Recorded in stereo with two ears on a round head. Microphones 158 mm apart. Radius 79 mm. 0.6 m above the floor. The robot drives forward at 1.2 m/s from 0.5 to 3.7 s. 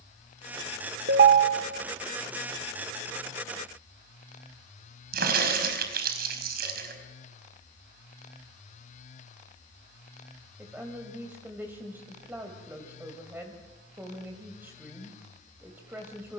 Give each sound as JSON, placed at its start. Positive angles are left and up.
{"t": 1.1, "sound": "a ringtone", "side_deg": -70, "distance_m": 0.9}
{"t": 5.1, "sound": "a crack", "side_deg": -55, "distance_m": 5.0}
{"t": 10.6, "sound": "a woman speaking", "side_deg": -10, "distance_m": 2.5}